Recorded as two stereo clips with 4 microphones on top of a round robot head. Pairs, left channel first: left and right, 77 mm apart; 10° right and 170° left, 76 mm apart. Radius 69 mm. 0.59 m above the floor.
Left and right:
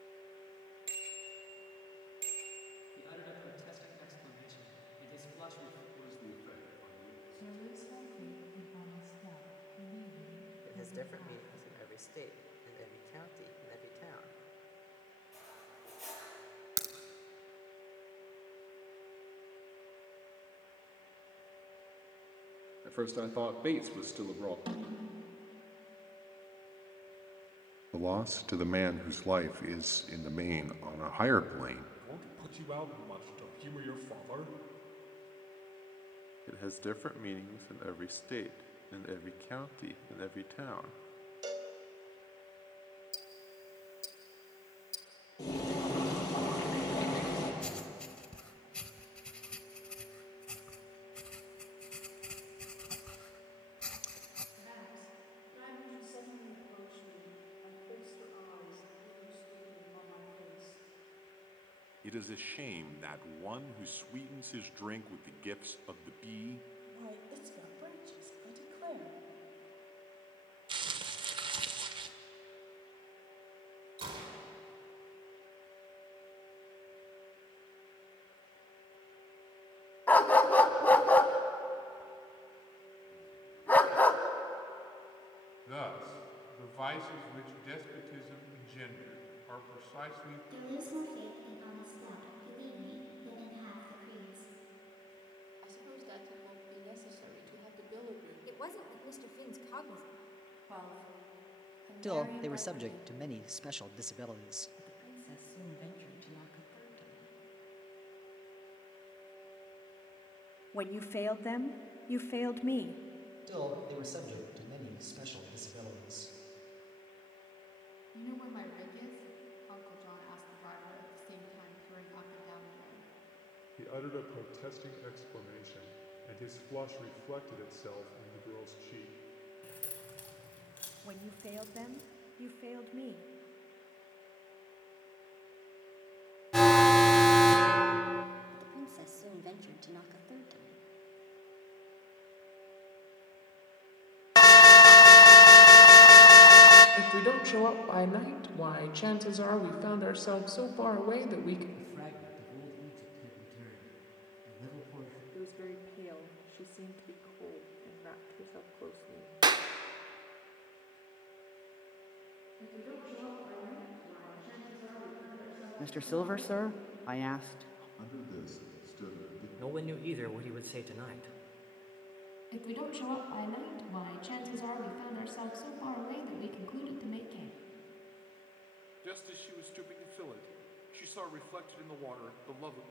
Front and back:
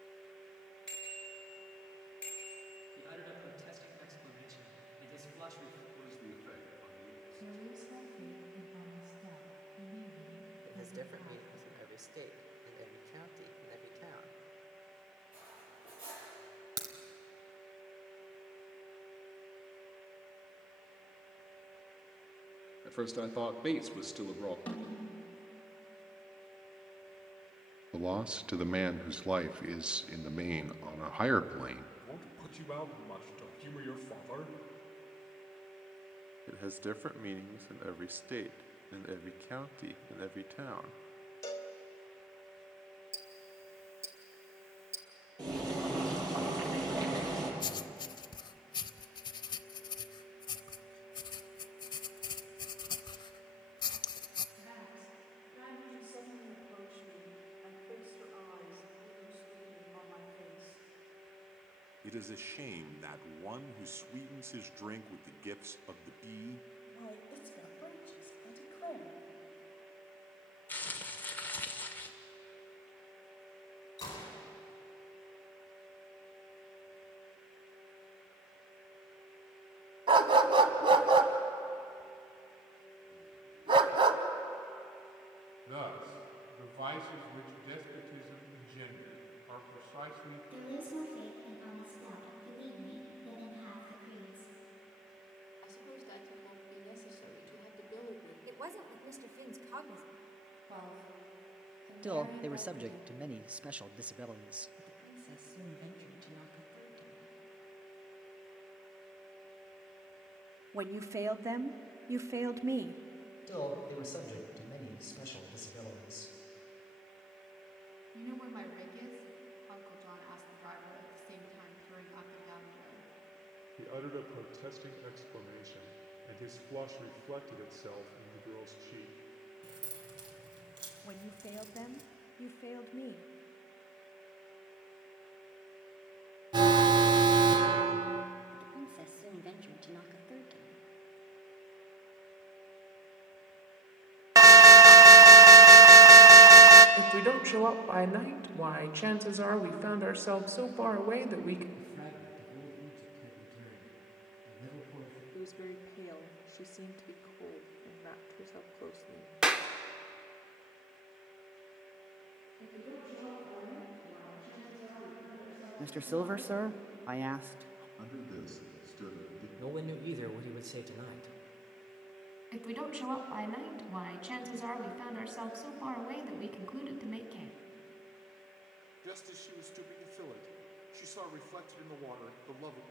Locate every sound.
0.9 s a bicycle bell: 95° right, 6.5 m; by 2.6 s 85° right, 6.5 m
3.0 s a man speaking: 130° left, 7.5 m
6.0 s a man speaking: 125° left, 6.5 m
7.4 s a woman speaking: 140° left, 3.5 m
10.7 s a man speaking: 140° left, 2 m
15.3 s cutlery clinking: straight behind, 9 m
16.8 s a crack: 140° right, 1.5 m
22.9 s a man speaking: 110° right, 1.1 m
24.7 s a snare drum: 85° right, 3 m
27.9 s a man speaking: 125° right, 0.8 m
31.9 s a man speaking: 95° right, 2.5 m
36.5 s a man speaking: 130° left, 0.7 m
41.4 s a cowbell: 60° right, 1.6 m
43.1 s ticking: 125° left, 1.5 m
45.4 s boiling: 135° left, 8 m
47.6 s writing: 5° left, 0.6 m
54.6 s a woman speaking: 115° right, 8 m
55.9 s a woman speaking: 100° left, 3 m
62.0 s a man speaking: 150° right, 0.8 m
66.9 s a woman speaking: 80° right, 3 m
70.7 s crumpling: 80° right, 1.1 m
74.0 s a gunshot: 65° right, 3.5 m
80.1 s a dog barking: 160° left, 1.6 m
85.7 s a man speaking: 175° left, 4.5 m
90.5 s a woman speaking: 120° right, 8 m
95.6 s a woman speaking: 65° right, 2.5 m
98.5 s a woman speaking: 125° left, 2.5 m
100.7 s a woman speaking: 155° right, 5 m
102.0 s a man speaking: 160° right, 0.6 m
104.8 s a woman speaking: 155° left, 4 m
110.7 s a woman speaking: 135° left, 1.1 m
113.5 s a man speaking: 70° right, 3.5 m
118.1 s a woman speaking: 130° left, 6 m
123.8 s a man speaking: 135° left, 1.8 m
129.6 s keys jangling: 160° left, 3 m
131.0 s a woman speaking: 45° right, 1.1 m
136.5 s an alarm: 175° left, 1.3 m
138.5 s a woman speaking: 120° right, 1.5 m
144.3 s an alarm: 125° left, 1.0 m
147.0 s a woman speaking: 115° left, 2 m
151.8 s a man speaking: 140° right, 5 m
155.3 s a woman speaking: 30° left, 1.0 m
159.4 s a clap: 110° right, 1.1 m
162.6 s a woman speaking: 165° right, 9 m
165.8 s a man speaking: 145° left, 0.8 m
168.0 s a man speaking: 130° left, 6 m
169.6 s a man speaking: 155° right, 2.0 m
172.5 s a woman speaking: 100° left, 4.5 m
179.0 s a man speaking: 155° right, 1.7 m